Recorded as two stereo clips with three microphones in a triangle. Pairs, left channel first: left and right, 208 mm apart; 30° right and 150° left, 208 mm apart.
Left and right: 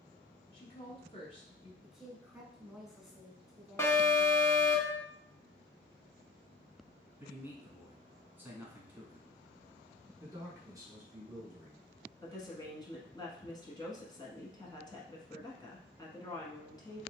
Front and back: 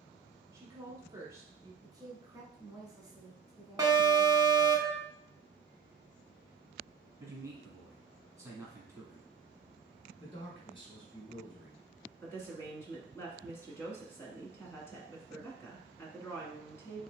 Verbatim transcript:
She called first. The kid crept noiselessly to the desk. But you meet the boy. Say nothing to him. The darkness was bewildering. But this arrangement left Mister Joseph Sedley tete-a-tete with Rebecca at the drawing room table.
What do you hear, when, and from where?
0.5 s a woman speaking: 95° left, 1.2 m
1.8 s a woman speaking: 175° right, 1.1 m
3.8 s an alarm: 130° left, 0.7 m
7.2 s a man speaking: 155° right, 1.2 m
10.2 s a man speaking: 40° right, 1.5 m
12.2 s a woman speaking: 40° left, 1.2 m